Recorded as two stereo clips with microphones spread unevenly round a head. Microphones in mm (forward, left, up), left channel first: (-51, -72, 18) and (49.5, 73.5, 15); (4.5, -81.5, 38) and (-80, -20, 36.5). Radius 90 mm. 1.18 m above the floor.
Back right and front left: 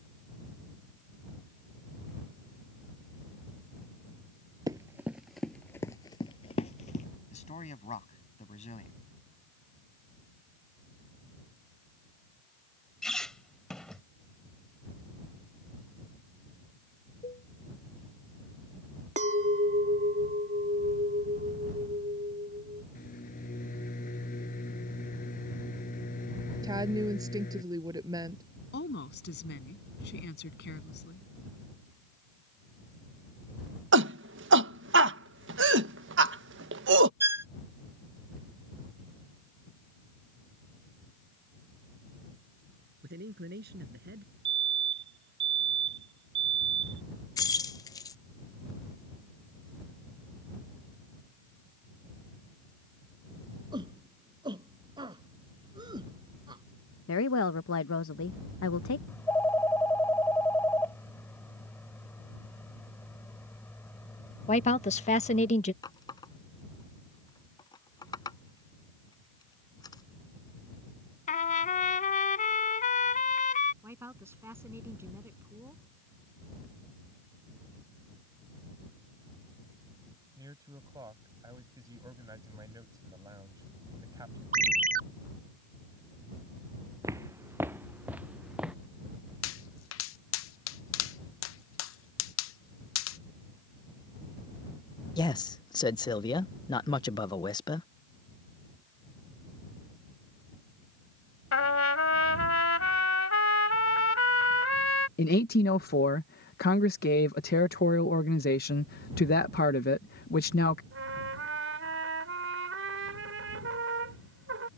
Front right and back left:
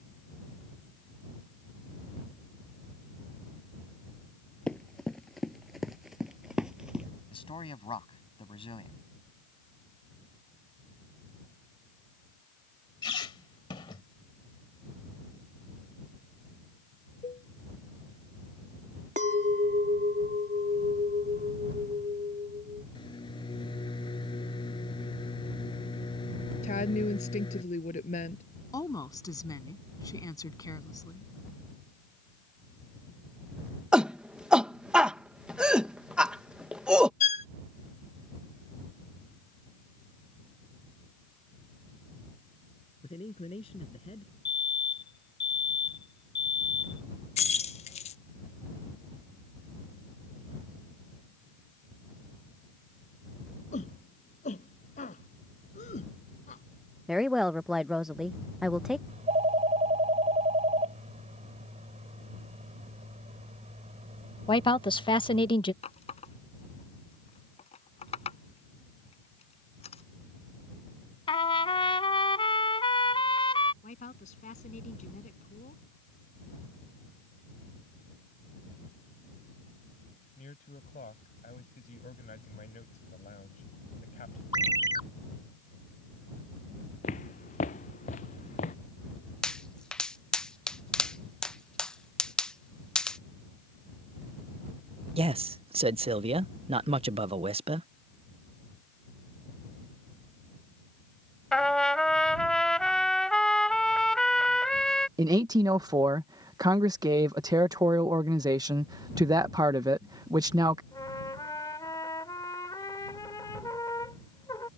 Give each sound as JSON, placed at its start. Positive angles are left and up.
{"t": 4.7, "sound": "running footsteps", "azimuth_deg": 30}
{"t": 7.3, "sound": "a man speaking", "azimuth_deg": -70}
{"t": 13.0, "sound": "a squeak", "azimuth_deg": -40}
{"t": 17.2, "sound": "a cowbell", "azimuth_deg": -65}
{"t": 19.2, "sound": "a clink", "azimuth_deg": 110}
{"t": 22.9, "sound": "a microwave", "azimuth_deg": -80}
{"t": 26.6, "sound": "a woman speaking", "azimuth_deg": -15}
{"t": 28.7, "sound": "a woman speaking", "azimuth_deg": -90}
{"t": 33.9, "sound": "a shout", "azimuth_deg": 60}
{"t": 37.2, "sound": "a violin", "azimuth_deg": -20}
{"t": 43.0, "sound": "a man speaking", "azimuth_deg": 20}
{"t": 44.5, "sound": "a fire alarm", "azimuth_deg": 25}
{"t": 47.4, "sound": "keys jangling", "azimuth_deg": -55}
{"t": 53.7, "sound": "a shout", "azimuth_deg": -10}
{"t": 57.1, "sound": "a woman speaking", "azimuth_deg": -130}
{"t": 59.1, "sound": "a phone ringing", "azimuth_deg": 155}
{"t": 64.5, "sound": "a woman speaking", "azimuth_deg": -75}
{"t": 65.8, "sound": "a running tap", "azimuth_deg": -55}
{"t": 71.3, "sound": "a trumpet", "azimuth_deg": -75}
{"t": 73.8, "sound": "a woman speaking", "azimuth_deg": -20}
{"t": 80.4, "sound": "a man speaking", "azimuth_deg": -15}
{"t": 84.5, "sound": "a ringtone", "azimuth_deg": 85}
{"t": 87.0, "sound": "footsteps", "azimuth_deg": -20}
{"t": 89.4, "sound": "a pop", "azimuth_deg": -120}
{"t": 95.2, "sound": "a man speaking", "azimuth_deg": 170}
{"t": 101.5, "sound": "a trumpet", "azimuth_deg": -120}
{"t": 105.2, "sound": "a man speaking", "azimuth_deg": -165}
{"t": 110.9, "sound": "a trumpet", "azimuth_deg": 35}